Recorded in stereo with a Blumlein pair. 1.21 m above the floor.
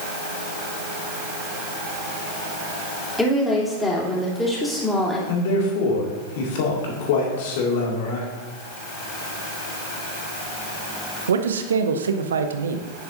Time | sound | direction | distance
3.2 | a woman speaking | 5° left | 3 m
5.3 | a man speaking | 50° left | 1.9 m
11.3 | a man speaking | 65° right | 0.7 m